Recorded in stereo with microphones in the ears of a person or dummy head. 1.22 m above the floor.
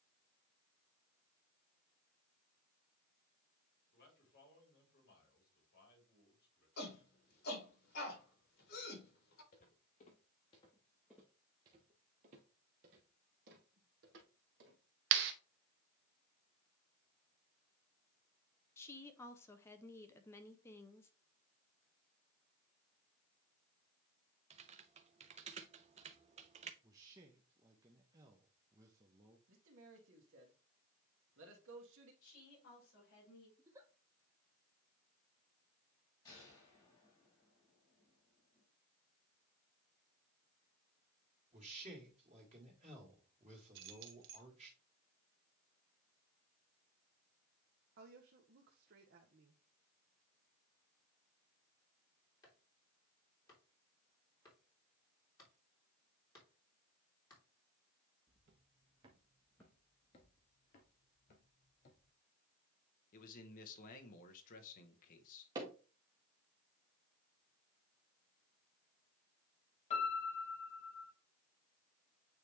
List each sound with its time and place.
3.9 s a man speaking: 60° left (ahead or behind), 3 m
6.8 s a shout: 55° left (ahead or behind), 3 m
9.5 s footsteps: 40° left (ahead or behind), 1.6 m; by 14.8 s 65° right (ahead or behind), 3 m
15.1 s a clap: 65° right (ahead or behind), 0.8 m
18.8 s a woman speaking: 15° left (ahead or behind), 0.6 m
24.5 s typing on a keyboard: 35° right (ahead or behind), 0.6 m
26.8 s a man speaking: 20° right (ahead or behind), 0.7 m
29.5 s a man speaking: 75° right (ahead or behind), 1.8 m
32.2 s a woman speaking: 55° left (ahead or behind), 4.5 m
33.6 s a giggle: 15° right (ahead or behind), 1.3 m
36.2 s a gunshot: 25° left (ahead or behind), 4.5 m
41.5 s a man speaking: 35° right (ahead or behind), 2 m
43.8 s keys jangling: 60° right (ahead or behind), 1.1 m
48.0 s a woman speaking: 50° right (ahead or behind), 0.9 m
52.4 s chopping: 20° left (ahead or behind), 3 m
58.3 s footsteps: 40° right (ahead or behind), 2.0 m; by 62.1 s 55° left (ahead or behind), 3.5 m
63.1 s a man speaking: 45° left (ahead or behind), 0.9 m
65.5 s hammering: 20° right (ahead or behind), 1.5 m
69.9 s a piano: 35° left (ahead or behind), 2.0 m